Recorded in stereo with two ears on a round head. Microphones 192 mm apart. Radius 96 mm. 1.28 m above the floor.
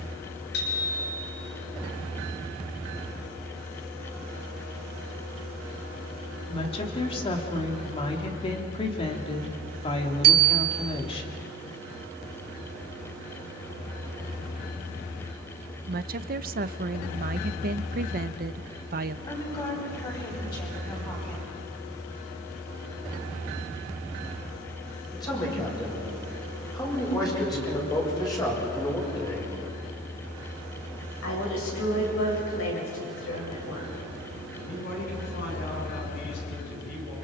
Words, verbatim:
Much of their suffering might have been prevented by a little calculation. Much of their suffering might have been prevented by a... And the guard would hurry up and check her pocket. Tell me, Captain, how many oysters can a boat fish up in a workday? I would destroy both claimants to the throne at once. Anybody can find out about these things if he wants.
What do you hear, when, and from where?
0.5 s a bicycle bell: 55° left (ahead or behind), 5.5 m
6.5 s a woman speaking: 25° left (ahead or behind), 2.5 m
10.2 s a bicycle bell: 80° right, 2.5 m
15.9 s a woman speaking: 45° right (ahead or behind), 0.7 m
19.3 s a woman speaking: 20° left (ahead or behind), 9 m
25.1 s a man speaking: 20° left (ahead or behind), 7 m
31.2 s a woman speaking: 70° left (ahead or behind), 7.5 m
34.5 s a man speaking: 50° left (ahead or behind), 9.5 m